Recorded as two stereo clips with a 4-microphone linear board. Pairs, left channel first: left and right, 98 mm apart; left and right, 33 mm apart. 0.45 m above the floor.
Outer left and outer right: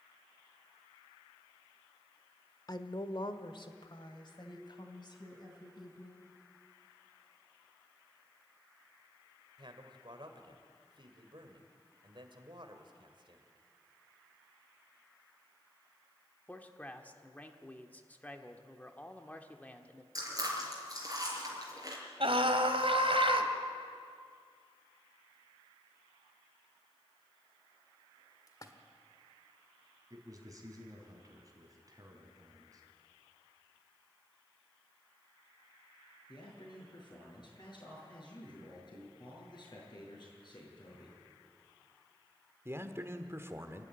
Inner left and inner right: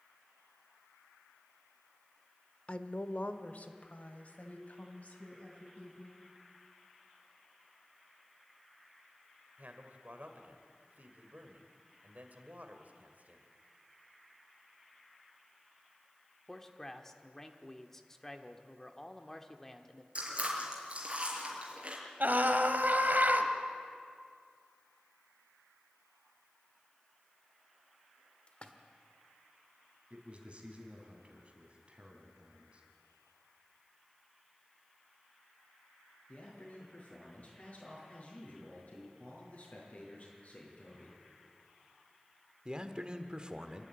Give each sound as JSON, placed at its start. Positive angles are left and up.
{"t": 2.7, "sound": "a woman speaking", "side_deg": 40, "distance_m": 1.0}
{"t": 9.6, "sound": "a man speaking", "side_deg": -55, "distance_m": 2.0}
{"t": 16.5, "sound": "a man speaking", "side_deg": 15, "distance_m": 1.3}
{"t": 20.1, "sound": "chewing", "side_deg": -35, "distance_m": 4.5}
{"t": 22.2, "sound": "a scream", "side_deg": -65, "distance_m": 2.0}
{"t": 28.5, "sound": "a splash", "side_deg": 40, "distance_m": 1.7}
{"t": 30.1, "sound": "a man speaking", "side_deg": -35, "distance_m": 4.5}
{"t": 36.3, "sound": "a man speaking", "side_deg": 50, "distance_m": 7.0}
{"t": 42.6, "sound": "a man speaking", "side_deg": -25, "distance_m": 1.5}